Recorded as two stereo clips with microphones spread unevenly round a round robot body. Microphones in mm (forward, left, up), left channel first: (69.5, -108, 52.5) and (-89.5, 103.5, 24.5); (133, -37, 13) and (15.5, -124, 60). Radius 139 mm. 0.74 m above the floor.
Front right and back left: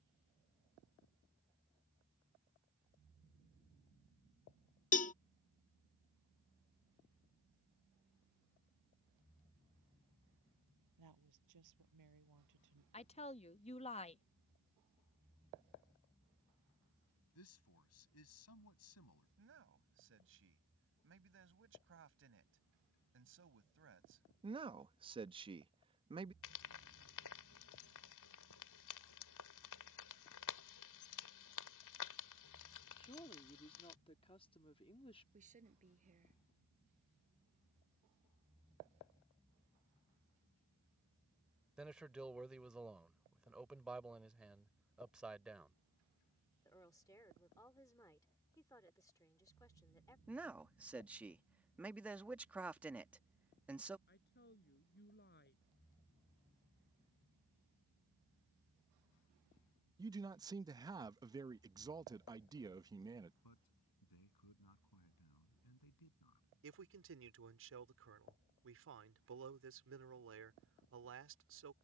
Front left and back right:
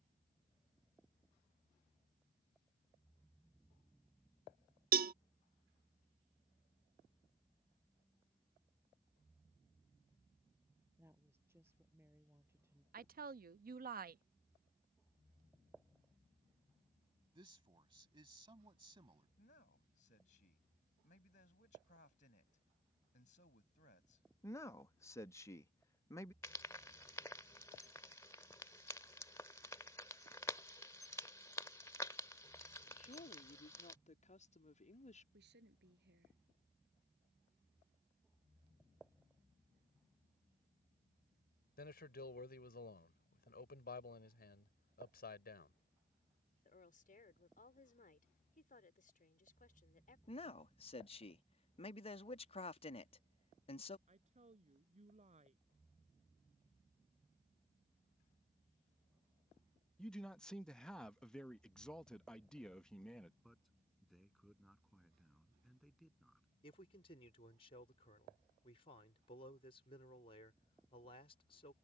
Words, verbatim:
That was just what Mary wanted to know. I tell you, you lie. This force is somewhat similar. No, said she. Maybe there's witchcraft in it. And so with threats. No, said she. Maybe... Surely it is not the custom of English. We shouldn't be here. Senator Dilworthy was alone, with an open Bible in his hand, upside down. The Earl stared with all his might. He thought it the strangest question that ever... No, said she. Maybe there's witchcraft in it. And so... I tell you, you lie. You do not seem to have a very exalted idea of humanity. But they could not quiet down, and they did not. If we continue to unshell the kernel, we find, below this mineral layer, a last silk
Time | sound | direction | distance
4.9 | a cowbell | 115° right | ?
11.0 | a woman speaking | 135° left | ?
12.9 | a woman speaking | 120° right | ?
17.4 | a man speaking | 85° right | ?
19.4 | a man speaking | 80° left | ?
24.4 | a man speaking | 70° left | ?
26.4 | frying | 35° right | ?
33.0 | a woman speaking | 20° left | ?
35.3 | a woman speaking | 170° right | ?
41.8 | a man speaking | 40° left | ?
46.6 | a woman speaking | 25° left | ?
50.3 | a man speaking | 45° left | ?
54.1 | a woman speaking | 105° right | ?
60.0 | a man speaking | 75° left | ?
63.4 | a man speaking | 55° right | ?
66.6 | a man speaking | 90° left | ?